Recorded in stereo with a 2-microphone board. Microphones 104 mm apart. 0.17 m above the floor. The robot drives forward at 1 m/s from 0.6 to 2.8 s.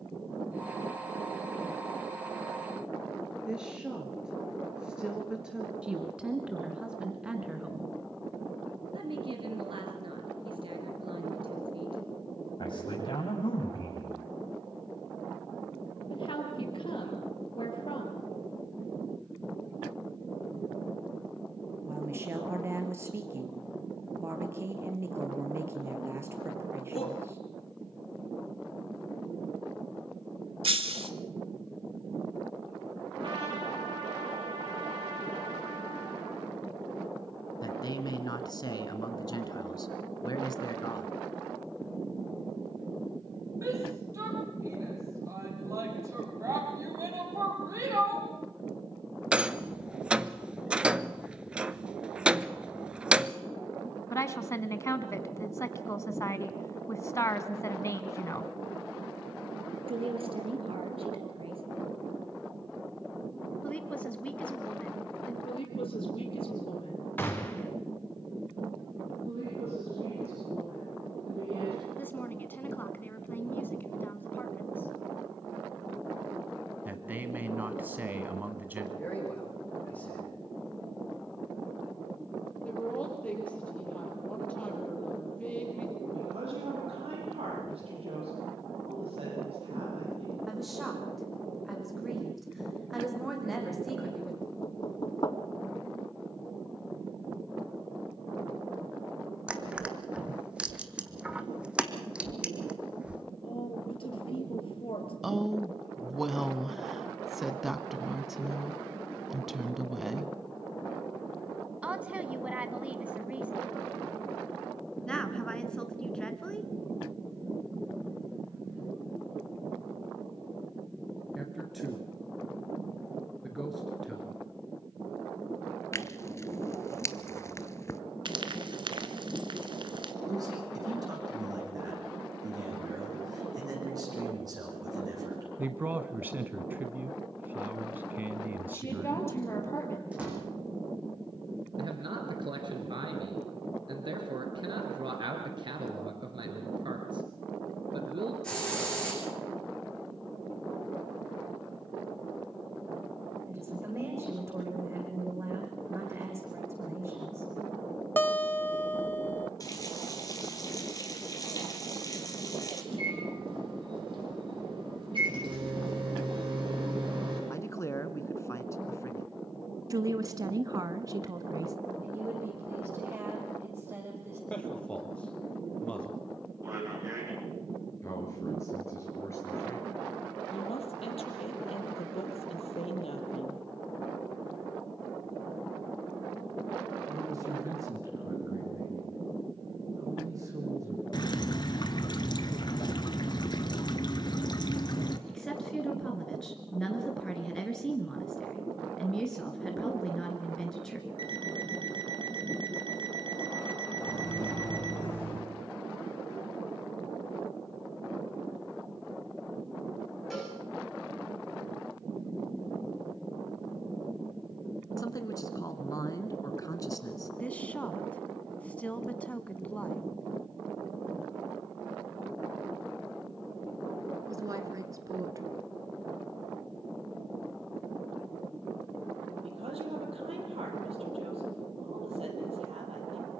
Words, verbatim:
This shot still perturbed. She returned to her husband and her home. Let me give him the last nut. He staggered blindly to his feet. I slid down a moonbeam. But how have you come? Where from? While Michel Ardan was speaking, Barbicane and Nico were making their last preparations. That they may not say among the Gentiles, where is their God? Mister Penis, I'd like to wrap you in a burrito! But I shall send an account of it to the Psychical Society, with stars instead of names, you know. Julia was studying hard, she told Grace. Philippe was as weak as a woman. And Philippe was as weak as a woman. Philippe was as weak as a woman. And yet... This morning at ten o'clock they were playing music in Madame's apartments. That they may not say among the Gentiles. Very well, I said. They were all things that he had at one time or another vaguely. Because you have a kind heart, Mister Joseph. All the sentiments have, I think. I was shocked. I was grieved. I was more than ever secretly with... Oh, what a feeble fort. Oh, well, said Doctor Martineau, and turned away. I'll tell you what I believe is the reason. Now, have I insulted you dreadfully? Chapter two. The Ghost Town. Lucy, if you talk to me like that, began the girl, and then restrained himself with an effort. They brought her, sent her tribute, flowers, candy, and cigarettes. She had gone to her apartment. I have not the collection by me, and therefore cannot draw out a catalogue of my own parts, but will... This is the man, she retorted with that little laugh, not to ask for explanations. I declare we could fight the frigate. Julia was studying hard, she told Grace. And you would be pleased to have, instead of this... Special faults. Muzzle. Why not gaming? How, for instance, is it worse than trading? You must enter it into the books and say nothing. Oh, Sir Vincent, cried the great lady. How many souls are... Except Fyodor Pavlovitch, none of the party had ever seen the monastery, and Miusov had probably not even been to church. Something which is called mind or consciousness. This shot still betokened life. His wife writes poetry. Because you have a kind heart, Mister Joseph. All the sentiments have, I think.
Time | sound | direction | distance
3.5 | a woman speaking | 10° right (ahead or behind) | 2.5 m
5.8 | a woman speaking | 10° right (ahead or behind) | 2.0 m
8.9 | a woman speaking | 55° right (ahead or behind) | 3 m
12.6 | a man speaking | 50° left (ahead or behind) | 8 m
16.1 | a woman speaking | 55° left (ahead or behind) | 3.5 m
21.9 | a woman speaking | 25° right (ahead or behind) | 2.5 m
26.9 | a shout | 75° left (ahead or behind) | 4 m
30.6 | breaking glass | 65° right (ahead or behind) | 0.9 m
33.2 | a trumpet | 50° right (ahead or behind) | 7 m
37.6 | a man speaking | 40° left (ahead or behind) | 1.6 m
43.6 | a shout | 30° right (ahead or behind) | 6 m
49.3 | a rattle | 10° right (ahead or behind) | 0.6 m
54.1 | a woman speaking | 30° left (ahead or behind) | 1.2 m
59.9 | a woman speaking | 60° right (ahead or behind) | 3.5 m
63.6 | a woman speaking | 15° left (ahead or behind) | 1.1 m
65.5 | a woman speaking | 60° left (ahead or behind) | 4.5 m
67.2 | a gunshot | 20° left (ahead or behind) | 3.5 m
69.2 | a woman speaking | 75° right (ahead or behind) | 7.5 m
72.0 | a woman speaking | 20° left (ahead or behind) | 1.7 m
76.8 | a man speaking | 20° right (ahead or behind) | 1.4 m
79.0 | a man speaking | 15° left (ahead or behind) | 9.5 m
82.7 | a woman speaking | 10° left (ahead or behind) | 5.5 m
86.1 | a woman speaking | 70° right (ahead or behind) | 7.5 m
90.5 | a woman speaking | centre (ahead or behind) | 6.5 m
94.4 | knocking | 45° left (ahead or behind) | 1.2 m
99.5 | crushing | 10° right (ahead or behind) | 1.3 m
103.4 | a woman speaking | 60° left (ahead or behind) | 3.5 m
105.2 | a woman speaking | centre (ahead or behind) | 1.2 m
111.8 | a woman speaking | 10° right (ahead or behind) | 1.2 m
115.0 | a woman speaking | 10° left (ahead or behind) | 1.5 m
121.3 | a man speaking | centre (ahead or behind) | 2.5 m
125.9 | tearing paper | 30° left (ahead or behind) | 0.7 m
128.2 | frying | 50° right (ahead or behind) | 1.4 m
130.3 | a man speaking | 40° right (ahead or behind) | 7.5 m
135.6 | a man speaking | 20° right (ahead or behind) | 1.4 m
138.7 | a woman speaking | 25° left (ahead or behind) | 4.5 m
140.1 | a door slam | 15° right (ahead or behind) | 7.5 m
141.8 | a man speaking | 50° right (ahead or behind) | 2.5 m
148.4 | a hiss | 10° left (ahead or behind) | 9 m
153.5 | a woman speaking | 25° right (ahead or behind) | 10 m
158.2 | a guitar | 20° left (ahead or behind) | 0.7 m
159.6 | a running tap | 35° left (ahead or behind) | 3 m
162.9 | a microwave | 50° right (ahead or behind) | 6.5 m
167.5 | a man speaking | 30° left (ahead or behind) | 1.4 m
169.9 | a woman speaking | 35° right (ahead or behind) | 1.4 m
172.0 | a woman speaking | 20° right (ahead or behind) | 6.5 m
174.5 | a man speaking | 10° left (ahead or behind) | 3 m
176.6 | a man speaking | 30° right (ahead or behind) | 7 m
178.0 | a man speaking | 30° left (ahead or behind) | 3 m
180.5 | a woman speaking | 75° left (ahead or behind) | 5 m
187.1 | a man speaking | 35° right (ahead or behind) | 7 m
191.1 | dripping | 45° left (ahead or behind) | 1.1 m
195.3 | a woman speaking | 5° left (ahead or behind) | 2.5 m
201.2 | an alarm clock | 50° right (ahead or behind) | 1.9 m
204.0 | a microwave | 15° left (ahead or behind) | 7 m
210.3 | a cowbell | centre (ahead or behind) | 8.5 m
215.0 | a man speaking | 35° left (ahead or behind) | 1.8 m
217.4 | a woman speaking | 15° left (ahead or behind) | 1.1 m
224.3 | a woman speaking | 35° right (ahead or behind) | 1.9 m
229.4 | a woman speaking | 70° right (ahead or behind) | 5.5 m